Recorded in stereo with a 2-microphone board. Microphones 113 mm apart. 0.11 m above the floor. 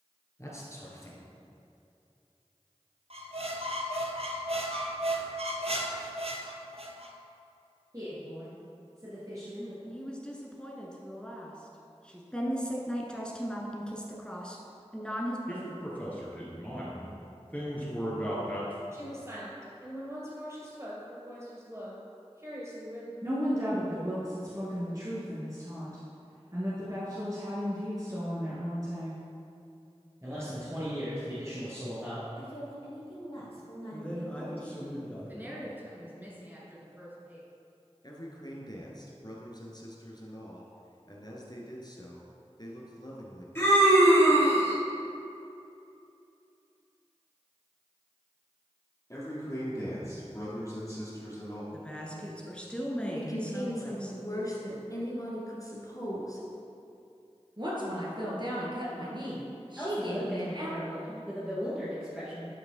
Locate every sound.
0.4 s a man speaking: 25° left (ahead or behind), 2 m
3.1 s a squeak: 65° right (ahead or behind), 0.8 m
7.9 s a woman speaking: 30° right (ahead or behind), 2 m
9.8 s a woman speaking: 10° left (ahead or behind), 1.1 m
12.3 s a woman speaking: 10° left (ahead or behind), 1.1 m
15.5 s a man speaking: 15° left (ahead or behind), 1.9 m
18.9 s a woman speaking: 25° right (ahead or behind), 2.5 m
23.2 s a woman speaking: 30° right (ahead or behind), 1.8 m
30.2 s a man speaking: 25° right (ahead or behind), 1.7 m
32.4 s a woman speaking: 55° left (ahead or behind), 3 m
33.9 s a man speaking: 10° left (ahead or behind), 1.9 m
35.3 s a woman speaking: 15° right (ahead or behind), 1.8 m
38.0 s a man speaking: 40° left (ahead or behind), 1.4 m
43.5 s a scream: 20° left (ahead or behind), 3 m
49.1 s a man speaking: 30° left (ahead or behind), 3 m
51.7 s a woman speaking: 10° left (ahead or behind), 1.3 m
53.2 s a woman speaking: 30° left (ahead or behind), 1.7 m
57.6 s a woman speaking: 45° right (ahead or behind), 2 m
59.8 s a woman speaking: centre (ahead or behind), 1.9 m